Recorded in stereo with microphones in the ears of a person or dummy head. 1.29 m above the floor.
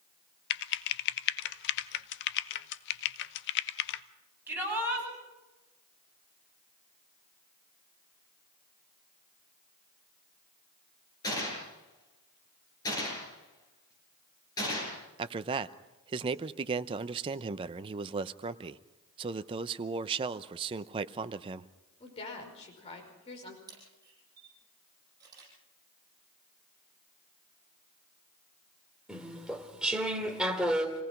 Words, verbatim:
Get off! After that, his neighbors began to understand him better and he was less grumpy, so that those who wore shells were soon quite fond of him. Oh, Dad, she cried. Here's some. Chewing apple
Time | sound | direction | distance
0.5 | typing on a keyboard | 60° left (ahead or behind) | 0.9 m
4.5 | a shout | 10° right (ahead or behind) | 9.5 m
11.2 | a gunshot | 20° left (ahead or behind) | 7 m
15.2 | a man speaking | 25° right (ahead or behind) | 0.8 m
22.0 | a woman speaking | 35° left (ahead or behind) | 5.5 m
23.7 | a camera shutter | 20° right (ahead or behind) | 7.5 m
29.1 | chewing | 5° right (ahead or behind) | 2 m